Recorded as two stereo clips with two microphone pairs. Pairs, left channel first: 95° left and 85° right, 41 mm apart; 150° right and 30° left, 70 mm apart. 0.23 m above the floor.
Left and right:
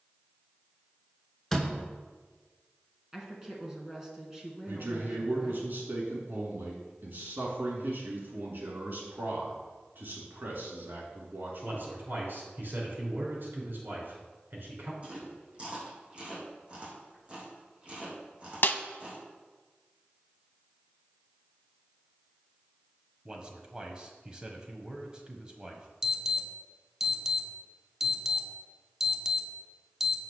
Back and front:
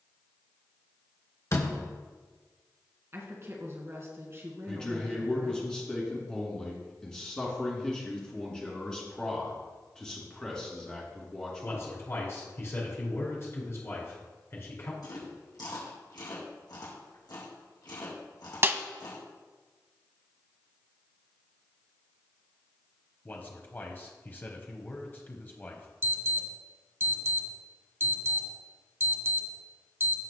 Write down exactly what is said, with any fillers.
After Kit was arrested, she ran Major away from Hayward was home. mistaken only in suffering his youthful and generous pride to suppress his active Once or watchfulness. twice he said a few words to his wife, and she counted. Once or twice he said a few words to his wife.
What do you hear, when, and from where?
1.5 s a door slam: straight behind, 2.5 m
3.1 s a woman speaking: 15° right, 2.5 m
4.7 s a man speaking: 75° right, 3 m
11.6 s a man speaking: 105° right, 4 m
15.0 s chewing: 150° right, 3.5 m
18.6 s a snare drum: 75° left, 0.6 m
23.2 s a man speaking: 125° right, 1.1 m
26.0 s an alarm: 10° right, 1.0 m